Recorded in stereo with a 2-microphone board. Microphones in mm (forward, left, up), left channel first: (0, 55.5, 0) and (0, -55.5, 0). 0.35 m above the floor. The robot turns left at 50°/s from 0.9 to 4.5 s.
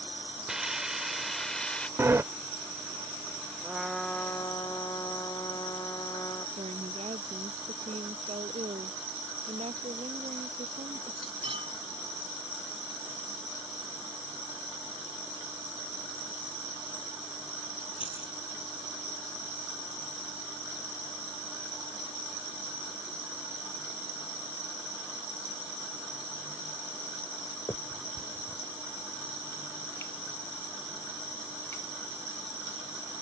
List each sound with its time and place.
0.5 s a hiss: 5° right (ahead or behind); by 1.9 s 10° left (ahead or behind)
2.0 s a sliding door: 25° right (ahead or behind)
3.6 s a trumpet: 170° right; by 6.5 s 150° left
6.6 s a woman speaking: 80° right
11.2 s cutlery clinking: 60° right (ahead or behind)
18.0 s keys jangling: 55° left (ahead or behind)
27.7 s a finger snap: 25° left (ahead or behind)